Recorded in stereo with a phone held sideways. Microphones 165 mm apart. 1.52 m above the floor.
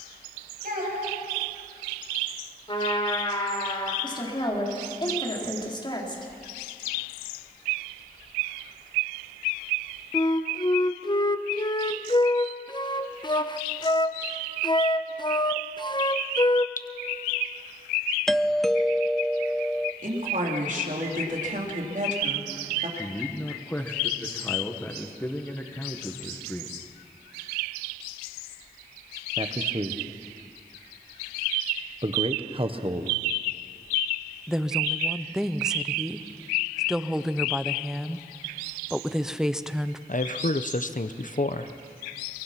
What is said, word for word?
Mister Hale looked infinitely distressed. Inquiries showed that the Count had met her, but we need not question the child that is giving an account of this dream. Chapter two. A great household. There is only one thing, said he, still holding her by the hand, but with his face turned. I have heard of such things before.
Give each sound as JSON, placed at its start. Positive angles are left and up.
{"t": 0.6, "sound": "a child speaking", "side_deg": -60, "distance_m": 7.0}
{"t": 2.7, "sound": "a trumpet", "side_deg": 30, "distance_m": 3.0}
{"t": 4.0, "sound": "a woman speaking", "side_deg": 30, "distance_m": 3.5}
{"t": 10.1, "sound": "a flute", "side_deg": 25, "distance_m": 0.6}
{"t": 16.8, "sound": "dripping", "side_deg": 55, "distance_m": 0.7}
{"t": 18.3, "sound": "a doorbell", "side_deg": 0, "distance_m": 0.6}
{"t": 20.0, "sound": "a woman speaking", "side_deg": -50, "distance_m": 3.5}
{"t": 23.0, "sound": "a man speaking", "side_deg": 10, "distance_m": 1.3}
{"t": 29.4, "sound": "a man speaking", "side_deg": -35, "distance_m": 1.2}
{"t": 34.5, "sound": "a woman speaking", "side_deg": -5, "distance_m": 0.8}
{"t": 40.1, "sound": "a man speaking", "side_deg": 55, "distance_m": 0.7}